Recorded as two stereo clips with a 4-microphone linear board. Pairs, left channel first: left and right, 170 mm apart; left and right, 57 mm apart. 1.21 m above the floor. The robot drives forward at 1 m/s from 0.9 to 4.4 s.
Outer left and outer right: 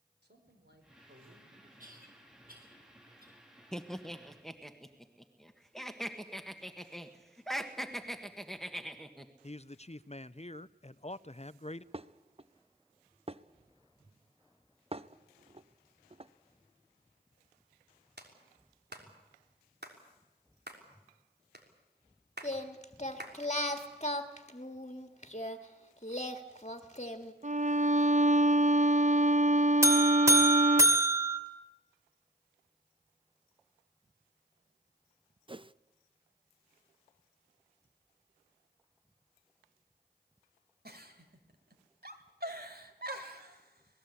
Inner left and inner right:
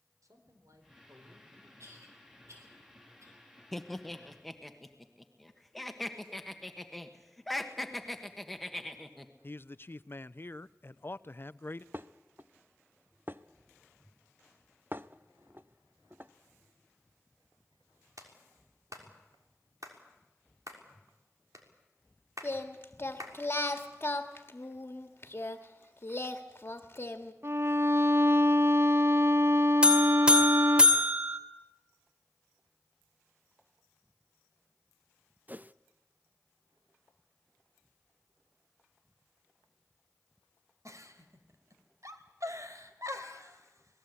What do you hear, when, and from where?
0.2 s a man speaking: 85° right, 4 m; by 1.7 s 75° right (ahead or behind), 4 m
1.8 s a cough: 55° right (ahead or behind), 9 m; by 3.3 s 65° right (ahead or behind), 8 m
3.7 s laughter: 5° left (ahead or behind), 1.0 m; by 9.3 s centre (ahead or behind), 1.6 m
9.4 s a man speaking: 40° left (ahead or behind), 0.5 m
11.9 s dishes clattering: 35° right (ahead or behind), 0.7 m
18.2 s a clap: 75° right (ahead or behind), 3.5 m
22.4 s singing: 40° left (ahead or behind), 1.7 m
27.4 s a violin: 45° right (ahead or behind), 0.6 m
29.8 s a buzzer: 15° right (ahead or behind), 2 m
35.5 s a whoosh: 30° right (ahead or behind), 0.5 m
40.9 s a giggle: 70° right (ahead or behind), 2 m